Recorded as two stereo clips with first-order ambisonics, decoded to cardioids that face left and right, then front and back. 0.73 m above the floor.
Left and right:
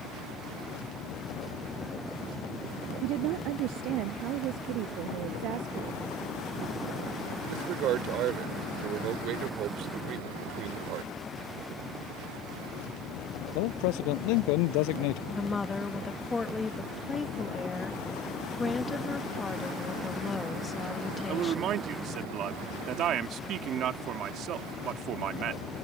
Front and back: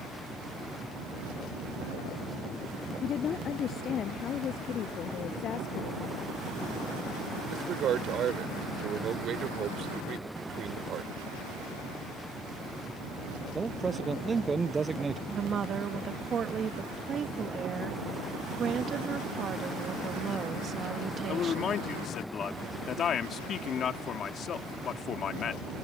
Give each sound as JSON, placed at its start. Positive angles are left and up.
{"t": 3.0, "sound": "a woman speaking", "azimuth_deg": -60}
{"t": 7.5, "sound": "a man speaking", "azimuth_deg": -125}
{"t": 13.6, "sound": "a man speaking", "azimuth_deg": 105}
{"t": 15.3, "sound": "a woman speaking", "azimuth_deg": 160}
{"t": 21.3, "sound": "a man speaking", "azimuth_deg": -50}